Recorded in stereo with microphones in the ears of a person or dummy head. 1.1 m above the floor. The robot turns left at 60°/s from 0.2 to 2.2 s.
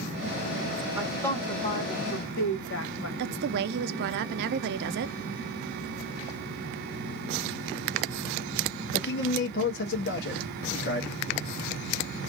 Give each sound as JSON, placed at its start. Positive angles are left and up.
{"t": 1.0, "sound": "a woman speaking", "azimuth_deg": -170, "distance_m": 1.1}
{"t": 3.2, "sound": "a woman speaking", "side_deg": -55, "distance_m": 0.6}
{"t": 8.9, "sound": "a man speaking", "side_deg": 65, "distance_m": 1.0}